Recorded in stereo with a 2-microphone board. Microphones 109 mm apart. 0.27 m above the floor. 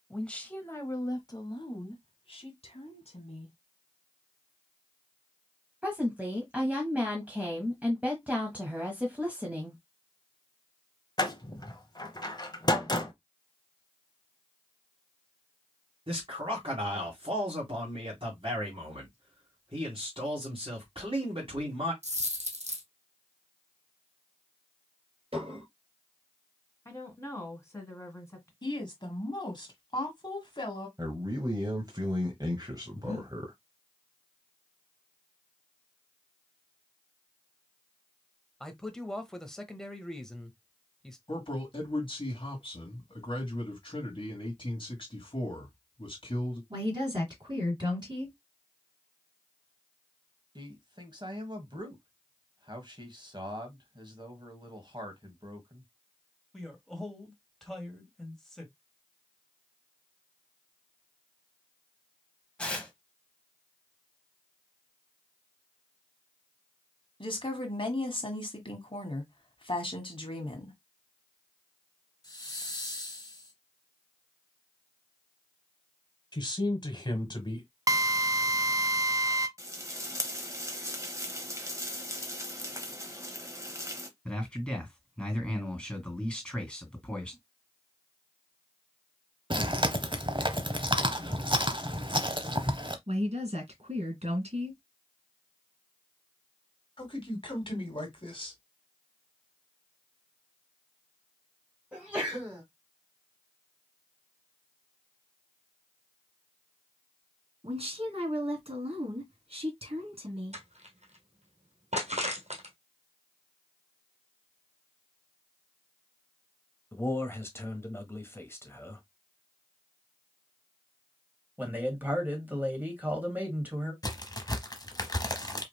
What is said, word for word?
When she and I were left alone, she turned to me. Presently, a young man came and bent down to her as if listening. This crocodile falls upon me at the very moment. He installs himself clean between my... I don't know, said the Reverend Septimus. He is the most awful fellow. I really am feeling anxious about her. I put you off with a secondary reason. He's... Corporal Edward C. Hobson, a graduate of Trinity in eighteen sixty-four, was killed... Why, he does act queer, don't he? She thinks I am a brute. How she sobbed as though her little heart had broken. We are old, tired, and sick. Discovered many a sunny sleeping corner, fashioned to dream in. She seemed to him to be... But after death, neither animal showed the least trace of the poison. Why, he does act queer, don't he? How could you come to me like this? When she and I were left alone, she turned to me. The war has turned an ugly face to her. When they had parted, the lady called a maiden to her.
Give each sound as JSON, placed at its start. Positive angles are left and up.
{"t": 0.1, "sound": "a woman speaking", "side_deg": 5, "distance_m": 1.0}
{"t": 5.8, "sound": "a woman speaking", "side_deg": -15, "distance_m": 1.2}
{"t": 11.2, "sound": "a door slam", "side_deg": 40, "distance_m": 1.0}
{"t": 16.1, "sound": "a man speaking", "side_deg": -50, "distance_m": 2.5}
{"t": 22.0, "sound": "a dropped coin", "side_deg": -85, "distance_m": 1.3}
{"t": 25.3, "sound": "dishes clattering", "side_deg": -55, "distance_m": 3.0}
{"t": 26.9, "sound": "a woman speaking", "side_deg": 25, "distance_m": 2.0}
{"t": 28.6, "sound": "a woman speaking", "side_deg": 40, "distance_m": 1.6}
{"t": 31.0, "sound": "a man speaking", "side_deg": -35, "distance_m": 1.1}
{"t": 33.0, "sound": "breathing", "side_deg": 75, "distance_m": 1.8}
{"t": 38.6, "sound": "a man speaking", "side_deg": 5, "distance_m": 1.0}
{"t": 41.3, "sound": "a man speaking", "side_deg": 45, "distance_m": 2.0}
{"t": 46.7, "sound": "a woman speaking", "side_deg": -40, "distance_m": 3.0}
{"t": 50.5, "sound": "a man speaking", "side_deg": -40, "distance_m": 1.6}
{"t": 56.5, "sound": "a man speaking", "side_deg": 5, "distance_m": 1.8}
{"t": 62.6, "sound": "tearing paper", "side_deg": 10, "distance_m": 1.2}
{"t": 67.2, "sound": "a woman speaking", "side_deg": 50, "distance_m": 1.7}
{"t": 72.2, "sound": "a hiss", "side_deg": 35, "distance_m": 1.3}
{"t": 76.3, "sound": "a man speaking", "side_deg": 40, "distance_m": 1.6}
{"t": 77.9, "sound": "a drill", "side_deg": -30, "distance_m": 0.5}
{"t": 79.6, "sound": "frying", "side_deg": -25, "distance_m": 1.1}
{"t": 84.2, "sound": "a man speaking", "side_deg": 10, "distance_m": 2.5}
{"t": 89.5, "sound": "chewing", "side_deg": -45, "distance_m": 0.7}
{"t": 93.1, "sound": "a woman speaking", "side_deg": -70, "distance_m": 3.0}
{"t": 97.0, "sound": "a man speaking", "side_deg": 50, "distance_m": 2.0}
{"t": 101.9, "sound": "a sneeze", "side_deg": -10, "distance_m": 2.0}
{"t": 107.6, "sound": "a woman speaking", "side_deg": -60, "distance_m": 2.5}
{"t": 110.5, "sound": "crushing", "side_deg": -80, "distance_m": 1.6}
{"t": 116.9, "sound": "a man speaking", "side_deg": 20, "distance_m": 1.1}
{"t": 121.6, "sound": "a man speaking", "side_deg": -15, "distance_m": 1.8}
{"t": 124.0, "sound": "a crack", "side_deg": 35, "distance_m": 0.9}